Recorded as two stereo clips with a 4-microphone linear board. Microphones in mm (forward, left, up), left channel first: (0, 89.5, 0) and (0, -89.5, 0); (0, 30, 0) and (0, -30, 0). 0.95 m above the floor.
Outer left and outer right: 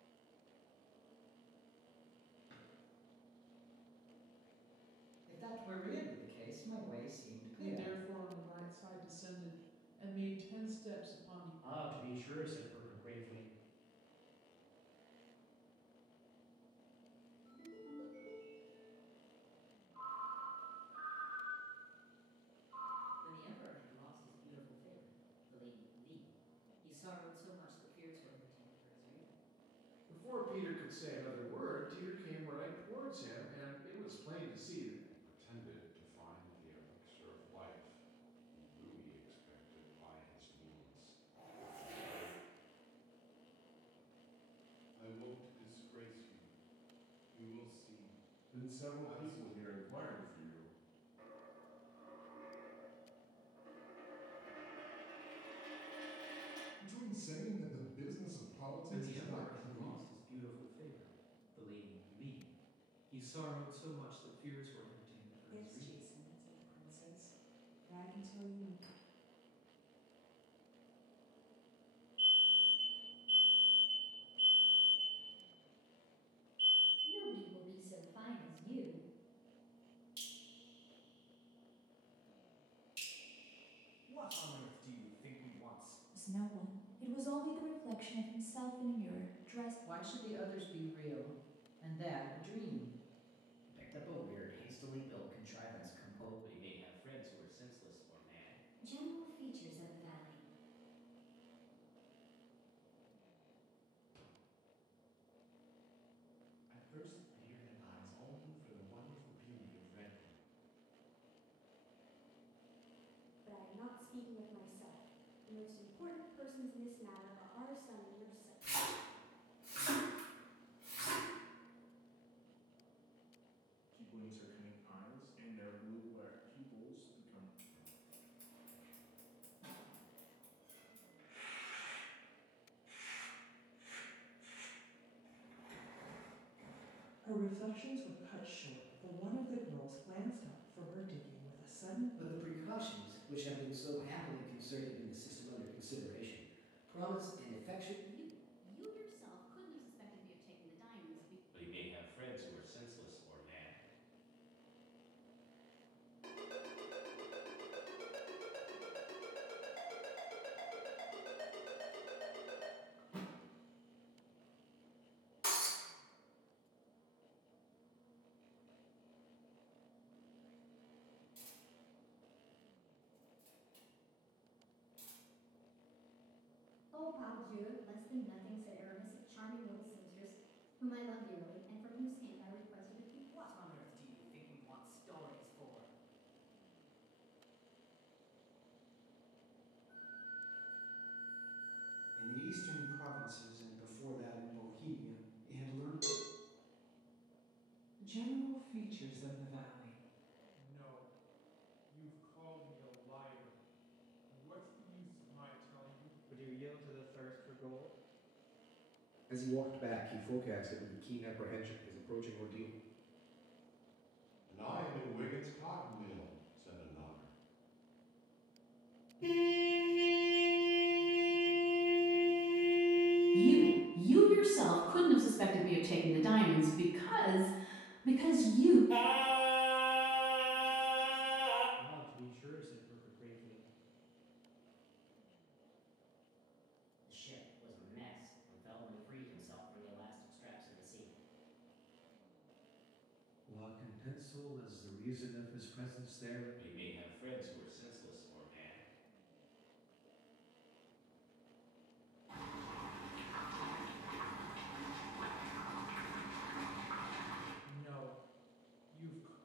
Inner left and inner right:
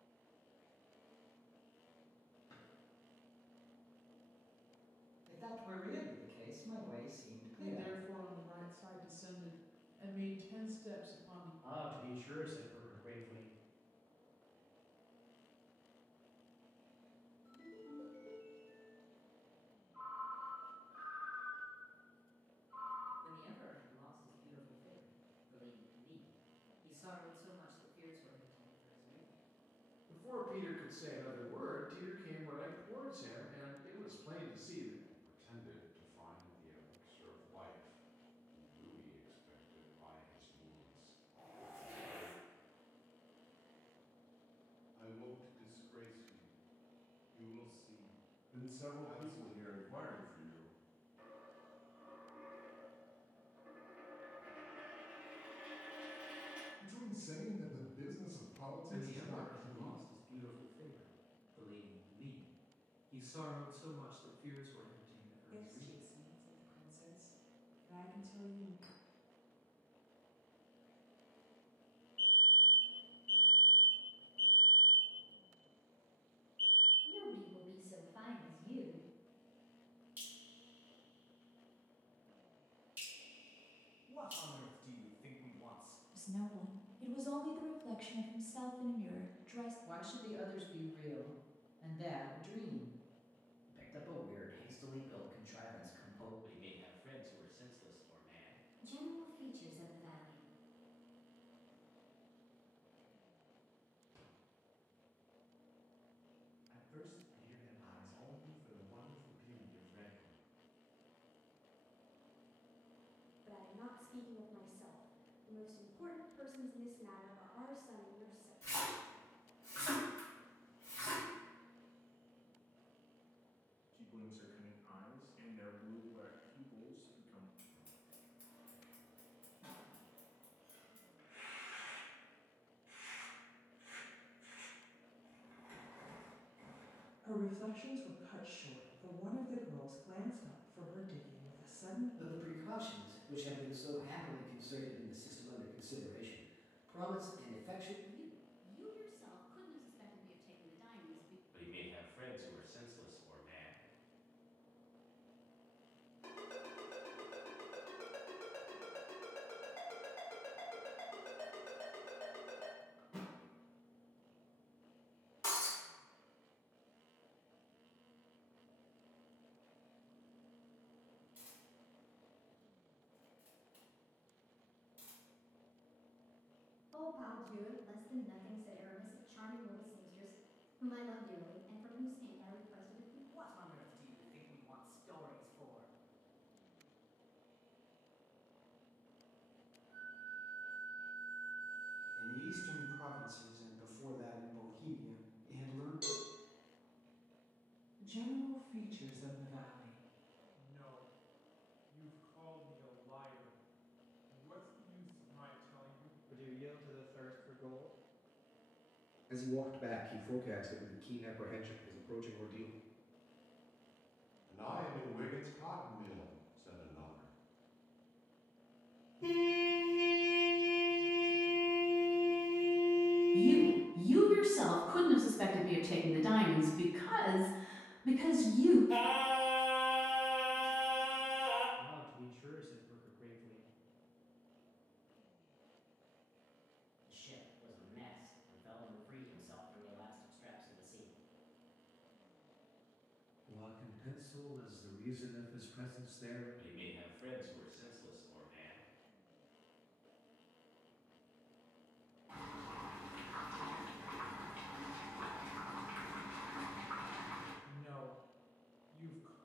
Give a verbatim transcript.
If that were really the case, my way seemed clear. He therefore on the right side descended and made ten steps upon him. Ah, to be sure, said Burger gratefully. When the Emperor had lost his beautiful favorite, the Lady Lee, he sorrowed so much that fears were returned for his reason. Before Peter could say another word, Teeter came running towards him, and it was plain to see that he pretended to find the elixir of life Louis expected by his needs. I won't disgrace you. You will see. Been several people here inquiring for you. Between saying that the business of politics is not he lost his beautiful figure, the Lady Lee. He sorrowed so much that fears were entertained for his reason. Yes, Jason, answered the princess. But I can tell you. Nobody will be so fine as you. What on earth do you think we want? It was no one. It was only the reflection of himself in a mirror, dressed. Why should the others be real, and that a dream? Picked up a weird, hastily built contrivance composed, but he may have friends who are senseless or mad. General features of the valley. At first, Peter had eyes only for the wonderful beauty of Redwood. But I am not speaking of myself. The most important persons in this matter are our son and yourself. People in circling eyes and their blue black pupils become. Her reflections were cut short, for one of the girls glanced up from her digging with a sudden. But the precautions, which have been so happily concerted in the system under consideration, promised an effectual. You, you yourself couldn't have suspected me of taking the diamonds. But he may have friends who are senseless or mad. Oh, pardieu, less than nothing, said Aramis, a charming little seamstress, whom I love dearly, and from whose hand I requested a few. What on earth do you think we want stories for? In the eastern provinces, and before that in Bohemia, he had learned the general features of the valley. No, you've called me a liar. What's the use of my telling you? Would you yield to the thirst for gold? As he walked back, he forecasted with a keen apprehension his approaching ordeal. And I am in Wiggett's cotton mill, said another. You, you yourself couldn't have suspected me of taking the diamonds because, because you. Ah, to be sure, said Burger gratefully. The ship was a mess, and Feldman freed himself from the elastic straps of the sea. While Contenso as the reason of his presence there, he may have friends who are senseless or mad. No, you've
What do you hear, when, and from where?
2.5 s a drawer: 90° left, 0.7 m
5.3 s a man speaking: 55° right (ahead or behind), 1.2 m
7.6 s a woman speaking: 35° right (ahead or behind), 0.6 m
11.6 s a man speaking: 30° right (ahead or behind), 1.5 m
17.4 s a ringtone: 35° right (ahead or behind), 1.2 m
19.9 s a ringtone: 5° right (ahead or behind), 1.2 m
23.2 s a man speaking: 50° right (ahead or behind), 1.2 m
30.1 s a man speaking: 25° right (ahead or behind), 0.6 m
35.1 s a man speaking: 40° right (ahead or behind), 0.9 m
41.3 s a zipper: 35° right (ahead or behind), 1.3 m
45.0 s a man speaking: 45° left (ahead or behind), 1.3 m
48.5 s a man speaking: 35° left (ahead or behind), 0.9 m
51.2 s a dropped coin: 20° right (ahead or behind), 0.5 m
56.8 s a man speaking: 45° left (ahead or behind), 0.7 m
58.9 s a man speaking: 35° right (ahead or behind), 1.8 m
65.5 s a woman speaking: 30° right (ahead or behind), 1.6 m
68.8 s a clink: 55° left (ahead or behind), 1.2 m
72.2 s a fire alarm: 25° left (ahead or behind), 1.5 m
77.0 s a woman speaking: 35° right (ahead or behind), 1.6 m
80.2 s dripping: 30° right (ahead or behind), 1.8 m
84.1 s a man speaking: 25° left (ahead or behind), 0.7 m
86.1 s a woman speaking: 10° left (ahead or behind), 0.6 m
89.8 s a woman speaking: 10° left (ahead or behind), 0.7 m
93.7 s a man speaking: 40° left (ahead or behind), 0.9 m
96.4 s a man speaking: 20° left (ahead or behind), 0.8 m
98.8 s a woman speaking: 40° right (ahead or behind), 1.0 m
104.1 s a rattle: 60° right (ahead or behind), 0.9 m
106.7 s a man speaking: 20° right (ahead or behind), 1.4 m
113.5 s a woman speaking: 10° right (ahead or behind), 1.0 m
118.6 s a splash: 55° left (ahead or behind), 0.8 m
123.9 s a man speaking: 40° left (ahead or behind), 1.2 m
127.6 s scissors: 25° right (ahead or behind), 1.5 m
131.2 s tearing paper: 35° right (ahead or behind), 1.1 m
137.2 s a woman speaking: 10° left (ahead or behind), 1.4 m
142.2 s a man speaking: 60° right (ahead or behind), 1.1 m
148.0 s a woman speaking: 5° right (ahead or behind), 0.5 m
151.5 s a man speaking: 35° left (ahead or behind), 0.8 m
156.2 s a ringtone: 50° left (ahead or behind), 1.0 m
163.0 s a thud: 5° left (ahead or behind), 0.8 m
165.4 s breaking glass: 60° left (ahead or behind), 0.9 m
171.3 s a camera shutter: 30° right (ahead or behind), 1.7 m
176.9 s a woman speaking: 10° left (ahead or behind), 1.1 m
183.3 s a man speaking: centre (ahead or behind), 1.3 m
189.9 s a flute: 10° left (ahead or behind), 0.9 m
192.2 s a man speaking: 70° right (ahead or behind), 0.9 m
196.0 s a cowbell: 15° right (ahead or behind), 0.9 m
198.0 s a woman speaking: 40° right (ahead or behind), 1.3 m
200.6 s a woman speaking: 30° left (ahead or behind), 1.8 m
206.3 s a man speaking: 5° right (ahead or behind), 0.8 m
209.3 s a man speaking: 10° left (ahead or behind), 1.0 m
214.5 s a man speaking: 40° left (ahead or behind), 0.7 m
219.2 s a trumpet: 55° left (ahead or behind), 0.6 m
223.3 s a woman speaking: 15° left (ahead or behind), 0.8 m
228.9 s singing: 5° left (ahead or behind), 0.5 m
231.8 s a man speaking: 10° right (ahead or behind), 0.7 m
237.1 s a man speaking: 20° right (ahead or behind), 0.7 m
243.5 s a man speaking: 5° right (ahead or behind), 1.0 m
246.6 s a man speaking: 25° right (ahead or behind), 1.6 m
252.3 s boiling: 30° right (ahead or behind), 0.8 m
257.6 s a woman speaking: 15° right (ahead or behind), 1.0 m